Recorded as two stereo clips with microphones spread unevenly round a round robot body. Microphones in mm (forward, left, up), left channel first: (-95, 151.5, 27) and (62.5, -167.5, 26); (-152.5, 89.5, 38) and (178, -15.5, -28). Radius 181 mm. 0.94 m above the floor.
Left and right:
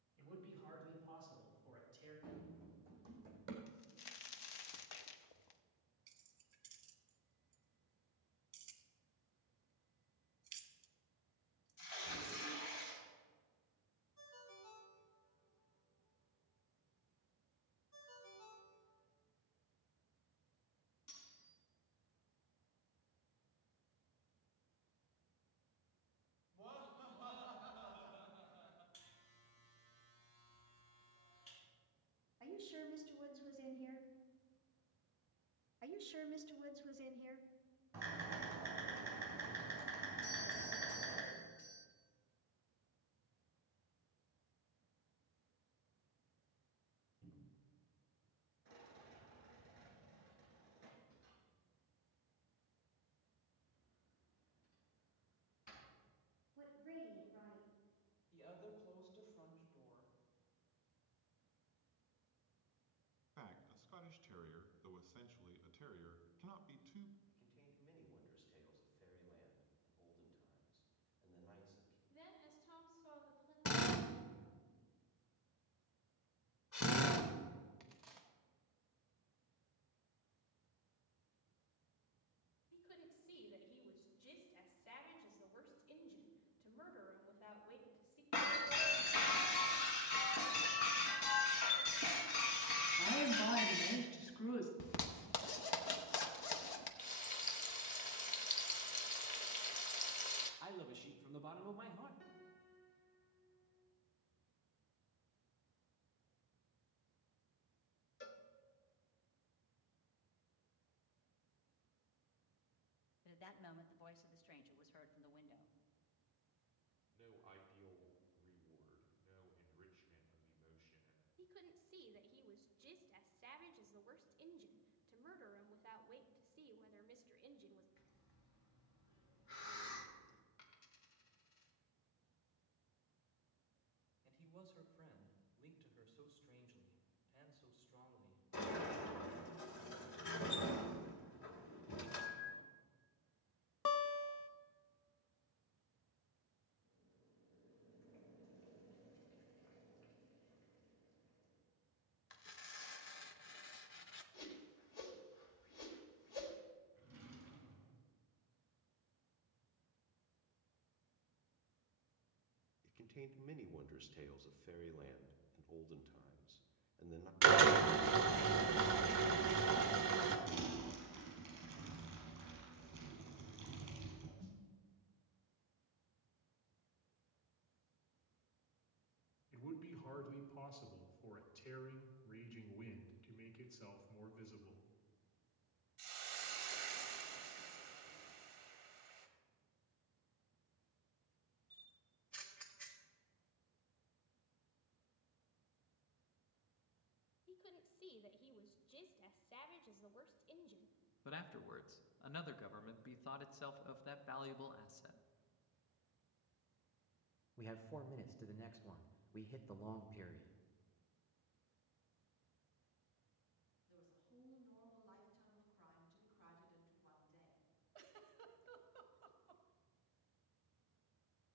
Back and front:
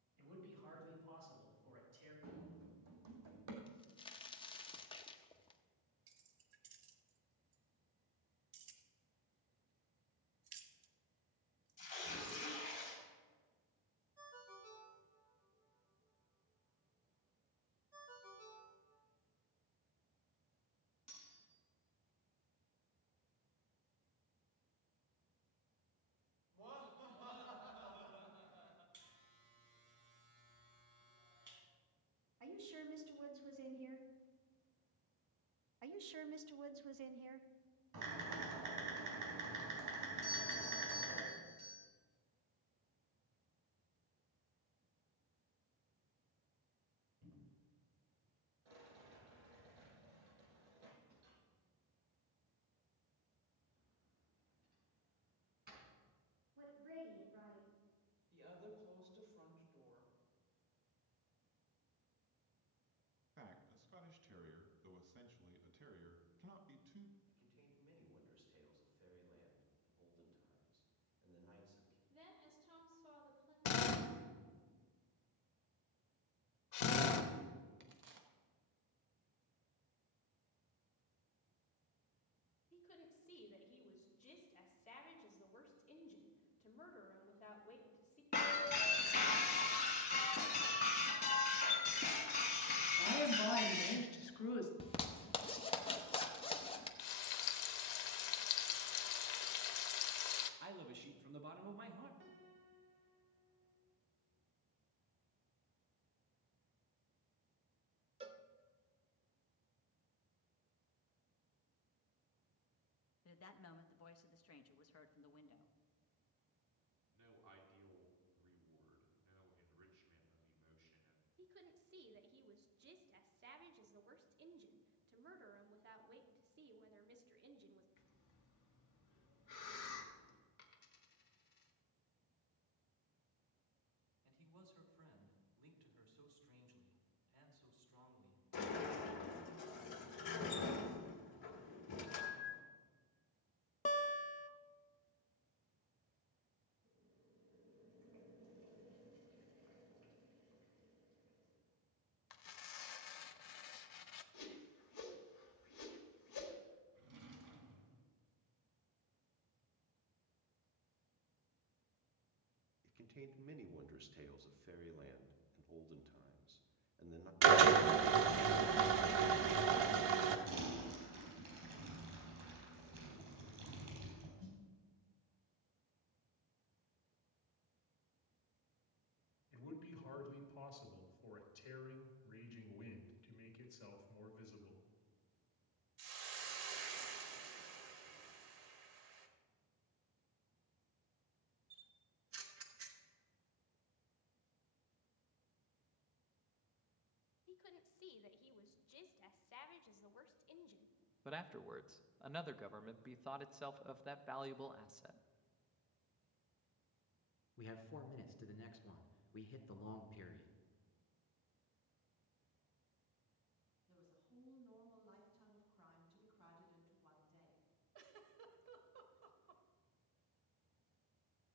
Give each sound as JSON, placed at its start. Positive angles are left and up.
{"t": 0.2, "sound": "a man speaking", "azimuth_deg": 15, "distance_m": 5.0}
{"t": 2.2, "sound": "running footsteps", "azimuth_deg": 40, "distance_m": 3.0}
{"t": 3.7, "sound": "a crack", "azimuth_deg": 90, "distance_m": 0.7}
{"t": 6.1, "sound": "keys jangling", "azimuth_deg": -50, "distance_m": 1.2}
{"t": 11.8, "sound": "tearing paper", "azimuth_deg": 95, "distance_m": 3.5}
{"t": 14.2, "sound": "a ringtone", "azimuth_deg": 65, "distance_m": 3.0}
{"t": 21.1, "sound": "cutlery clinking", "azimuth_deg": 70, "distance_m": 5.5}
{"t": 26.5, "sound": "laughter", "azimuth_deg": -10, "distance_m": 4.0}
{"t": 28.9, "sound": "a buzzer", "azimuth_deg": 45, "distance_m": 3.0}
{"t": 32.4, "sound": "a woman speaking", "azimuth_deg": 15, "distance_m": 2.5}
{"t": 35.8, "sound": "a woman speaking", "azimuth_deg": -5, "distance_m": 0.8}
{"t": 37.9, "sound": "typing on a keyboard", "azimuth_deg": 20, "distance_m": 3.5}
{"t": 40.2, "sound": "a doorbell", "azimuth_deg": 50, "distance_m": 3.5}
{"t": 47.2, "sound": "a cupboard door", "azimuth_deg": 15, "distance_m": 3.0}
{"t": 48.6, "sound": "a rattle", "azimuth_deg": -25, "distance_m": 5.5}
{"t": 51.1, "sound": "a drawer", "azimuth_deg": 45, "distance_m": 5.5}
{"t": 56.6, "sound": "a woman speaking", "azimuth_deg": -30, "distance_m": 3.0}
{"t": 58.3, "sound": "a woman speaking", "azimuth_deg": 45, "distance_m": 4.0}
{"t": 63.4, "sound": "a man speaking", "azimuth_deg": -55, "distance_m": 1.2}
{"t": 67.3, "sound": "a man speaking", "azimuth_deg": 30, "distance_m": 4.5}
{"t": 72.1, "sound": "a woman speaking", "azimuth_deg": 55, "distance_m": 3.0}
{"t": 73.7, "sound": "a drill", "azimuth_deg": 170, "distance_m": 1.1}
{"t": 77.8, "sound": "a crack", "azimuth_deg": 30, "distance_m": 1.2}
{"t": 82.7, "sound": "a woman speaking", "azimuth_deg": 90, "distance_m": 2.5}
{"t": 88.3, "sound": "breaking glass", "azimuth_deg": 105, "distance_m": 1.6}
{"t": 93.0, "sound": "a woman speaking", "azimuth_deg": 175, "distance_m": 2.0}
{"t": 94.8, "sound": "a zipper", "azimuth_deg": 85, "distance_m": 0.9}
{"t": 97.0, "sound": "frying", "azimuth_deg": -175, "distance_m": 0.8}
{"t": 100.6, "sound": "a man speaking", "azimuth_deg": 10, "distance_m": 1.1}
{"t": 102.2, "sound": "a piano", "azimuth_deg": 30, "distance_m": 1.7}
{"t": 108.2, "sound": "a cowbell", "azimuth_deg": 60, "distance_m": 0.7}
{"t": 113.2, "sound": "a woman speaking", "azimuth_deg": 110, "distance_m": 0.9}
{"t": 117.1, "sound": "a man speaking", "azimuth_deg": 10, "distance_m": 2.5}
{"t": 121.4, "sound": "a woman speaking", "azimuth_deg": -15, "distance_m": 0.9}
{"t": 128.0, "sound": "breathing", "azimuth_deg": 125, "distance_m": 1.5}
{"t": 130.6, "sound": "a dropped coin", "azimuth_deg": 105, "distance_m": 1.4}
{"t": 134.2, "sound": "a man speaking", "azimuth_deg": 0, "distance_m": 2.5}
{"t": 138.5, "sound": "a sliding door", "azimuth_deg": 140, "distance_m": 1.8}
{"t": 143.8, "sound": "a guitar", "azimuth_deg": 90, "distance_m": 0.6}
{"t": 146.8, "sound": "boiling", "azimuth_deg": 35, "distance_m": 4.0}
{"t": 152.3, "sound": "tearing paper", "azimuth_deg": 160, "distance_m": 0.6}
{"t": 154.3, "sound": "a whoosh", "azimuth_deg": 130, "distance_m": 1.8}
{"t": 156.9, "sound": "a drawer", "azimuth_deg": 20, "distance_m": 2.5}
{"t": 162.8, "sound": "a man speaking", "azimuth_deg": -10, "distance_m": 0.9}
{"t": 167.4, "sound": "a drill", "azimuth_deg": -15, "distance_m": 1.3}
{"t": 170.5, "sound": "crumpling", "azimuth_deg": -20, "distance_m": 4.0}
{"t": 174.4, "sound": "a snare drum", "azimuth_deg": -15, "distance_m": 3.0}
{"t": 179.5, "sound": "a man speaking", "azimuth_deg": 160, "distance_m": 1.6}
{"t": 186.0, "sound": "a hiss", "azimuth_deg": -30, "distance_m": 1.3}
{"t": 191.7, "sound": "a camera shutter", "azimuth_deg": 30, "distance_m": 1.2}
{"t": 197.5, "sound": "a woman speaking", "azimuth_deg": -170, "distance_m": 0.8}
{"t": 201.2, "sound": "a man speaking", "azimuth_deg": 65, "distance_m": 0.6}
{"t": 207.6, "sound": "a man speaking", "azimuth_deg": -170, "distance_m": 0.8}
{"t": 213.9, "sound": "a woman speaking", "azimuth_deg": 60, "distance_m": 5.5}
{"t": 217.9, "sound": "a giggle", "azimuth_deg": -40, "distance_m": 1.1}